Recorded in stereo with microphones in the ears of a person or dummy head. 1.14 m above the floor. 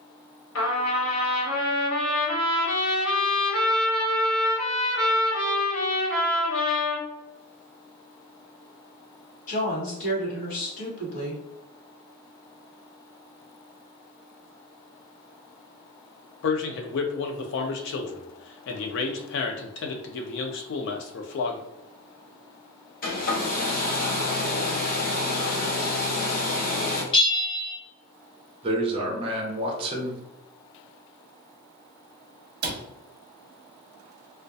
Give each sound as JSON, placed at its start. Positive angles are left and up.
{"t": 0.6, "sound": "a trumpet", "side_deg": 70, "distance_m": 1.3}
{"t": 9.5, "sound": "a woman speaking", "side_deg": 45, "distance_m": 1.5}
{"t": 16.4, "sound": "a man speaking", "side_deg": 65, "distance_m": 0.5}
{"t": 23.0, "sound": "a hair dryer", "side_deg": 40, "distance_m": 0.8}
{"t": 27.1, "sound": "a bell", "side_deg": 25, "distance_m": 1.4}
{"t": 28.6, "sound": "a man speaking", "side_deg": -30, "distance_m": 0.6}
{"t": 32.6, "sound": "a cupboard door", "side_deg": -50, "distance_m": 0.7}